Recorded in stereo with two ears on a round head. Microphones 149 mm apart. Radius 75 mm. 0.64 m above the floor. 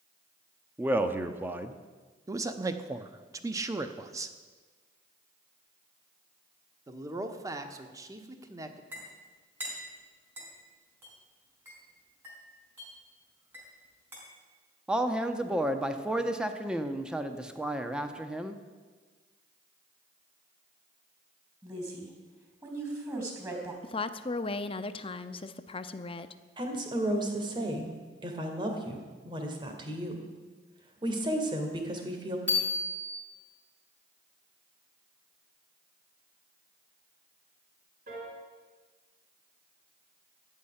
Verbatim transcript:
Well, he replied, it was at my corner. To be sure it was. The literal facts are chiefly connected. All hands aboard by four this afternoon, shouted the squire after him. Lizzie, when you first read that... Thoughts were away in other times as the parson read. Hence arose the saying, if I love you, what is that to you? We say so because we feel...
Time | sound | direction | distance
0.8 | a man speaking | 10° right (ahead or behind) | 0.8 m
2.3 | a man speaking | 20° right (ahead or behind) | 0.7 m
6.9 | a man speaking | 20° right (ahead or behind) | 1.2 m
8.9 | a clink | 10° right (ahead or behind) | 4.5 m
14.9 | a man speaking | 5° right (ahead or behind) | 0.9 m
21.6 | a woman speaking | 20° right (ahead or behind) | 3.5 m
23.8 | a woman speaking | 30° left (ahead or behind) | 0.6 m
26.6 | a woman speaking | 30° right (ahead or behind) | 2 m
32.5 | a bicycle bell | 10° left (ahead or behind) | 6 m
38.1 | a piano | 50° right (ahead or behind) | 4 m